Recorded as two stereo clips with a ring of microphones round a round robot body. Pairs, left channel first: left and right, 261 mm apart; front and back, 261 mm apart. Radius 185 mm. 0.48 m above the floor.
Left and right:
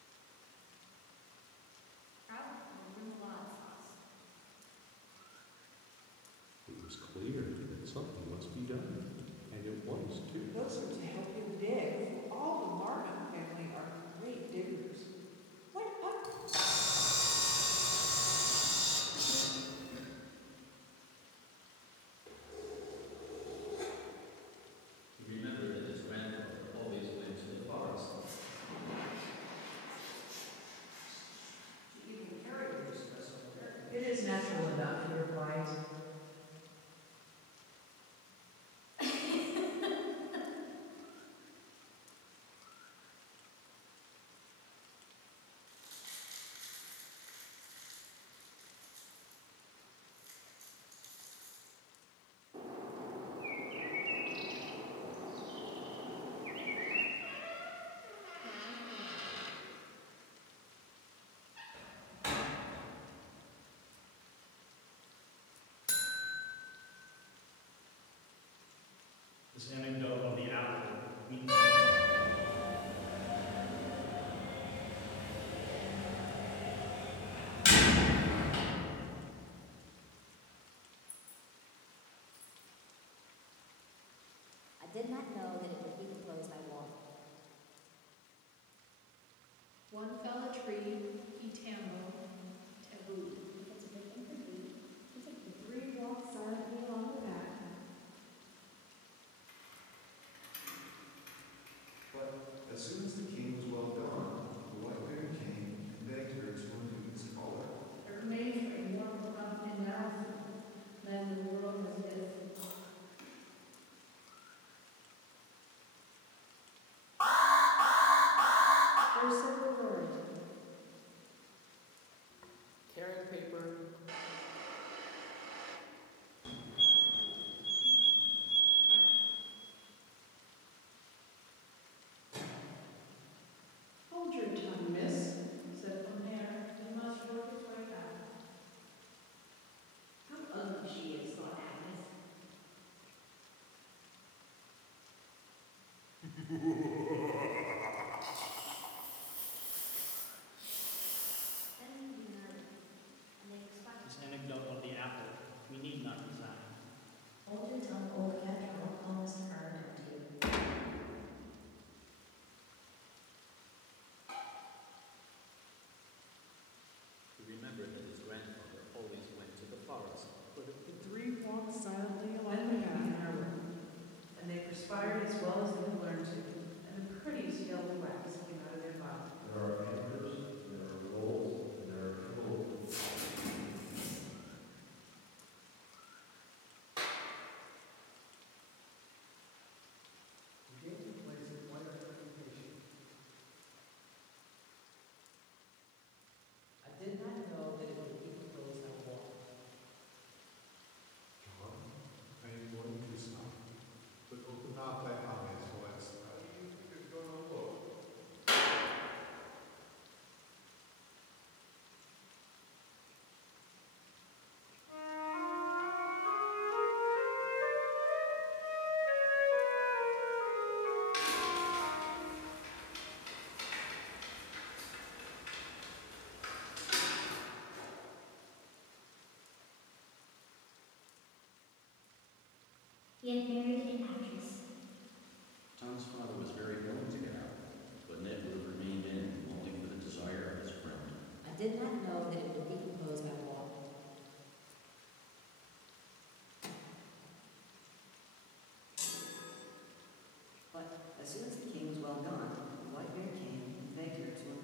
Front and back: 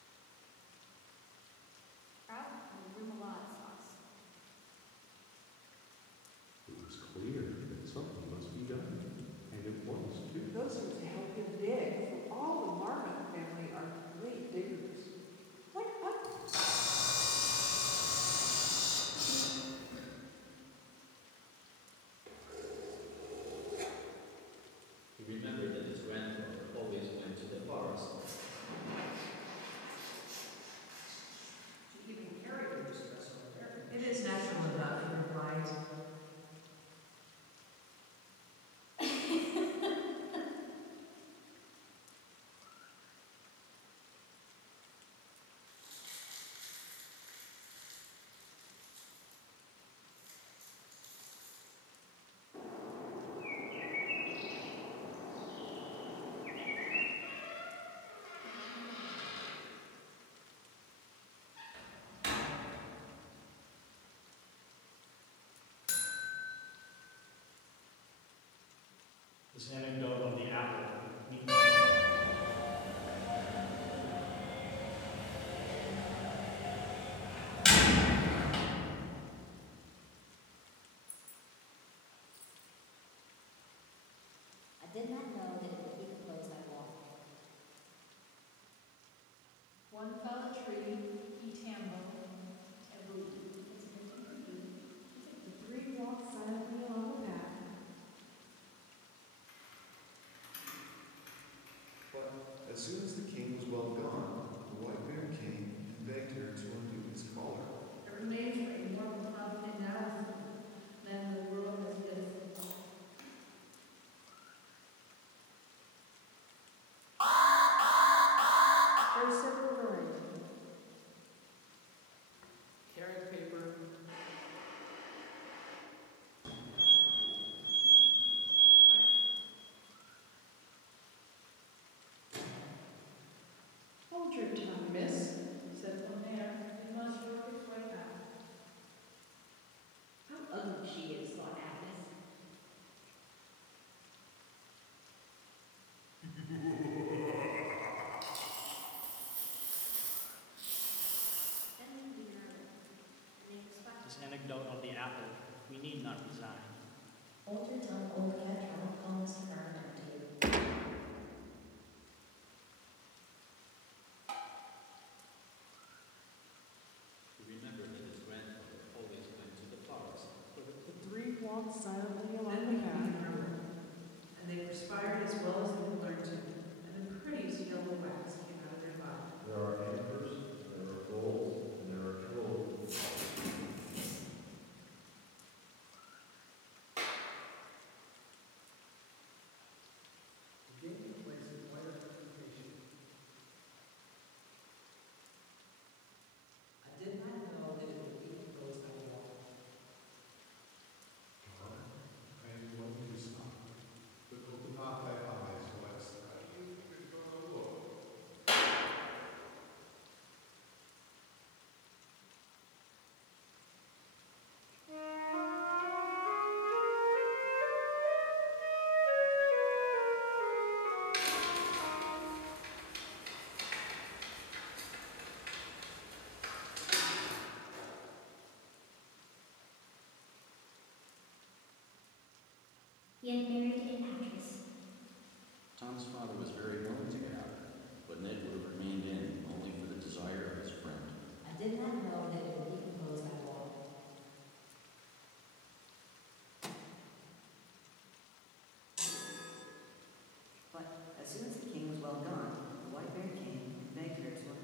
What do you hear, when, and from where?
2.3 s a woman speaking: 75° left, 1.5 m
6.7 s a man speaking: 55° right, 0.7 m
10.5 s a woman speaking: 110° right, 0.7 m
16.2 s a camera shutter: 20° left, 1.8 m
22.3 s keys jangling: 155° left, 0.6 m
25.2 s a man speaking: 125° left, 1.2 m
28.2 s a squeak: 165° left, 2.0 m
31.9 s a man speaking: 140° left, 2.5 m
33.9 s a woman speaking: 155° right, 1.8 m
39.0 s a giggle: 70° left, 1.4 m
45.7 s crumpling: 140° right, 1.1 m
52.5 s a bird: 60° right, 0.6 m
57.2 s a squeak: 5° right, 2 m
61.7 s a door slam: 165° right, 0.8 m
65.9 s a buzzer: 15° left, 1.2 m
69.5 s a man speaking: 65° left, 2.0 m
71.5 s a door slam: 90° left, 2.5 m
81.1 s keys jangling: 100° left, 1.0 m
84.8 s a woman speaking: 25° right, 0.8 m
89.9 s a woman speaking: 65° right, 1.0 m
93.6 s a woman speaking: 10° right, 2.5 m
95.5 s a woman speaking: 145° left, 0.8 m
99.5 s typing on a keyboard: 40° left, 2.5 m
102.1 s a man speaking: 135° left, 1.1 m
108.0 s a woman speaking: 165° left, 2 m
112.5 s chewing: 105° left, 1.4 m
117.2 s an alarm: 160° left, 0.7 m
119.2 s a woman speaking: 65° left, 0.9 m
122.3 s tearing paper: 15° left, 0.8 m
124.1 s a drawer: 75° right, 0.6 m
126.5 s a fire alarm: 125° left, 1.8 m
132.3 s a microwave: 160° right, 0.8 m
134.1 s a woman speaking: 145° left, 1.3 m
136.0 s a woman speaking: 130° left, 1.6 m
140.3 s a woman speaking: 140° left, 0.9 m
146.2 s laughter: 15° left, 1.1 m
148.2 s a dropped coin: 165° left, 1.7 m
151.8 s a woman speaking: 165° right, 1.0 m
154.0 s a man speaking: 85° left, 0.7 m
157.5 s a woman speaking: 115° left, 2.5 m
160.4 s a gunshot: 115° left, 0.5 m
164.3 s tapping: 170° left, 0.8 m
167.4 s a man speaking: 20° right, 0.8 m
170.9 s a woman speaking: 60° left, 0.8 m
172.5 s a woman speaking: 175° left, 1.5 m
179.4 s a man speaking: 125° left, 1.5 m
182.6 s tape being pulled: 115° left, 1.9 m
187.0 s a clap: 145° right, 0.7 m
190.7 s a man speaking: 160° right, 1.2 m
196.8 s a woman speaking: 175° left, 1.6 m
201.4 s a man speaking: 15° left, 1.4 m
206.2 s a man speaking: 175° left, 1.6 m
208.5 s a clap: 65° left, 2.0 m
214.9 s a flute: 125° left, 1.0 m
221.1 s a crack: 145° left, 1.1 m
227.7 s a gunshot: 130° left, 2 m
233.2 s a woman speaking: 175° left, 1.5 m
235.8 s a man speaking: 130° left, 0.9 m
241.4 s a woman speaking: 55° right, 1.0 m
246.6 s a microwave: 90° left, 0.5 m
249.0 s a chime: 95° left, 0.8 m
250.7 s a man speaking: 115° left, 1.1 m